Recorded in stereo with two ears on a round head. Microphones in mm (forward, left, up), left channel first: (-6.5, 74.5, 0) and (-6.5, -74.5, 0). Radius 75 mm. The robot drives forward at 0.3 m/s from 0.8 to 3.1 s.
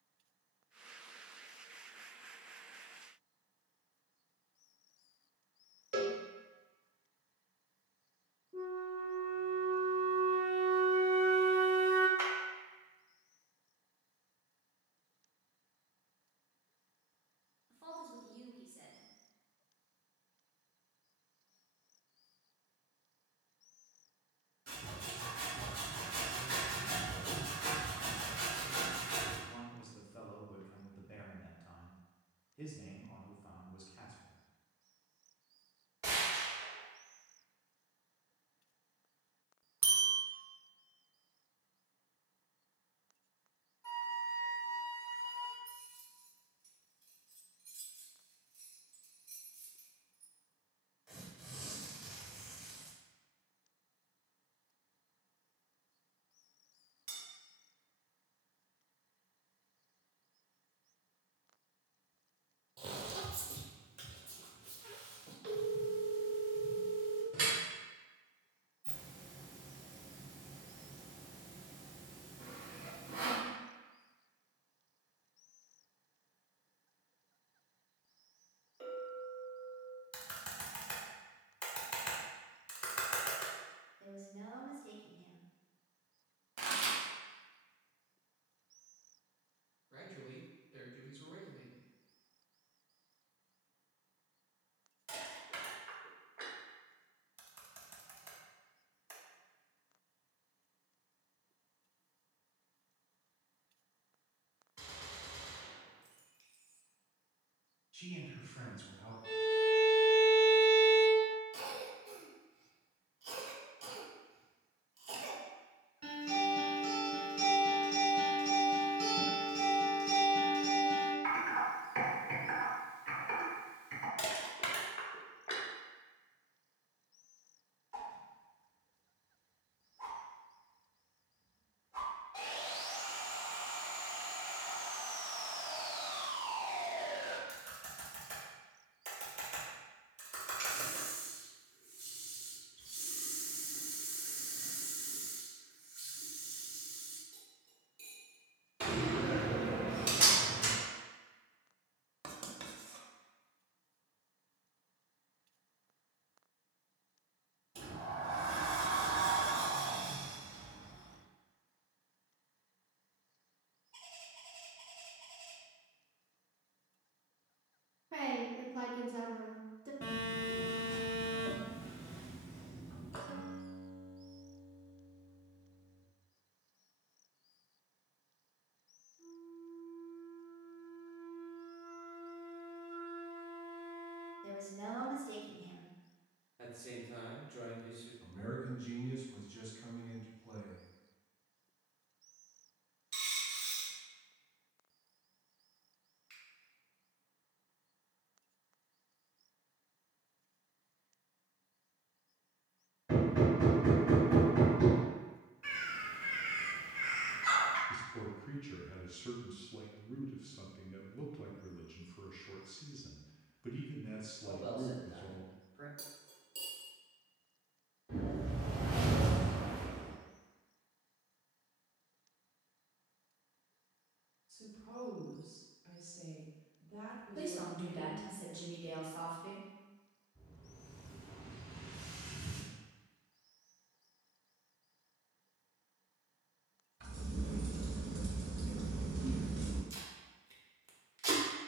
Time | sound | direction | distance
5.9 | a cowbell | 50° right (ahead or behind) | 0.6 m
8.5 | a flute | 45° right (ahead or behind) | 0.8 m
12.2 | a clap | 15° right (ahead or behind) | 0.8 m
17.7 | a woman speaking | 10° right (ahead or behind) | 1.0 m
24.7 | sawing | 60° right (ahead or behind) | 1.4 m
29.5 | a man speaking | 5° left (ahead or behind) | 0.7 m
36.0 | a gunshot | 20° right (ahead or behind) | 1.0 m
39.8 | a bell | 10° right (ahead or behind) | 0.6 m
43.8 | a flute | 20° left (ahead or behind) | 0.8 m
45.6 | keys jangling | 70° right (ahead or behind) | 1.5 m
51.1 | tearing paper | 5° right (ahead or behind) | 0.5 m
57.1 | cutlery clinking | 40° right (ahead or behind) | 0.8 m
62.8 | footsteps | 30° right (ahead or behind) | 0.7 m
65.4 | a phone ringing | 65° right (ahead or behind) | 1.8 m
67.3 | dripping | 50° right (ahead or behind) | 1.1 m
68.8 | a hiss | 25° right (ahead or behind) | 1.1 m
72.4 | sawing | 60° right (ahead or behind) | 1.4 m
78.8 | a clink | 35° right (ahead or behind) | 1.6 m
80.1 | typing on a keyboard | 5° left (ahead or behind) | 0.6 m
84.0 | a woman speaking | 50° right (ahead or behind) | 1.2 m
86.6 | a pop | 80° right | 1.0 m
89.9 | a man speaking | 50° right (ahead or behind) | 1.9 m
95.1 | crushing | 55° right (ahead or behind) | 1.4 m
97.4 | typing on a keyboard | 15° right (ahead or behind) | 0.7 m
104.8 | a gunshot | 20° right (ahead or behind) | 0.6 m
107.9 | a man speaking | 40° right (ahead or behind) | 1.8 m
109.2 | a violin | 5° right (ahead or behind) | 1.0 m
111.5 | a cough | 40° right (ahead or behind) | 0.8 m
116.0 | a guitar | 35° right (ahead or behind) | 1.3 m
121.2 | typing on a keyboard | 60° right (ahead or behind) | 1.3 m
124.2 | crushing | 40° left (ahead or behind) | 0.7 m
127.9 | a whoosh | 15° right (ahead or behind) | 0.9 m
132.3 | sawing | 25° left (ahead or behind) | 0.6 m
137.5 | typing on a keyboard | 45° right (ahead or behind) | 1.8 m
140.6 | a running tap | 75° right (ahead or behind) | 1.6 m
147.3 | cutlery clinking | 65° right (ahead or behind) | 1.2 m
148.8 | a door slam | 5° right (ahead or behind) | 1.1 m
152.2 | writing | 35° right (ahead or behind) | 0.6 m
157.8 | a sliding door | 35° right (ahead or behind) | 0.8 m
163.9 | a bird | 30° right (ahead or behind) | 1.2 m
168.1 | a woman speaking | 25° right (ahead or behind) | 0.8 m
170.0 | a phone buzzing | 15° left (ahead or behind) | 0.7 m
173.3 | a guitar | 75° right (ahead or behind) | 0.7 m
179.2 | a flute | centre (ahead or behind) | 1.7 m
184.4 | a woman speaking | 20° right (ahead or behind) | 1.2 m
186.6 | a man speaking | 45° right (ahead or behind) | 1.3 m
188.2 | a man speaking | 15° right (ahead or behind) | 1.4 m
193.1 | a dropped coin | 60° right (ahead or behind) | 1.6 m
196.3 | a finger snap | 5° left (ahead or behind) | 1.4 m
203.1 | hammering | 20° right (ahead or behind) | 1.4 m
205.6 | a bird | 15° right (ahead or behind) | 1.8 m
207.9 | a man speaking | 5° left (ahead or behind) | 0.6 m
214.4 | a man speaking | 45° right (ahead or behind) | 1.6 m
216.0 | cutlery clinking | 35° right (ahead or behind) | 1.0 m
218.1 | a whoosh | 25° right (ahead or behind) | 1.5 m
224.5 | a woman speaking | 45° right (ahead or behind) | 1.3 m
227.3 | a woman speaking | 50° right (ahead or behind) | 1.5 m
230.3 | an explosion | 20° left (ahead or behind) | 1.4 m
237.0 | a crack | 70° right (ahead or behind) | 1.6 m
239.9 | tape being pulled | 20° right (ahead or behind) | 0.7 m